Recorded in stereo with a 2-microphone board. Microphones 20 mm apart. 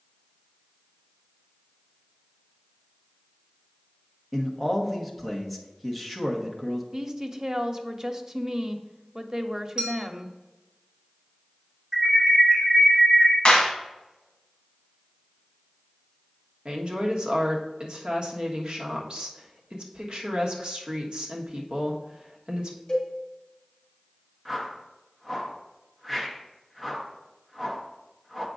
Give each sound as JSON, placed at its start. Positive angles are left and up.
{"t": 4.3, "sound": "a man speaking", "side_deg": -5, "distance_m": 1.1}
{"t": 6.9, "sound": "a woman speaking", "side_deg": -25, "distance_m": 0.7}
{"t": 9.8, "sound": "a clink", "side_deg": -40, "distance_m": 2.5}
{"t": 11.9, "sound": "an alarm", "side_deg": -50, "distance_m": 2.5}
{"t": 13.4, "sound": "a clap", "side_deg": 55, "distance_m": 1.5}
{"t": 16.6, "sound": "a woman speaking", "side_deg": -45, "distance_m": 1.3}
{"t": 22.9, "sound": "a cowbell", "side_deg": 35, "distance_m": 2.5}
{"t": 24.4, "sound": "a whoosh", "side_deg": -5, "distance_m": 1.0}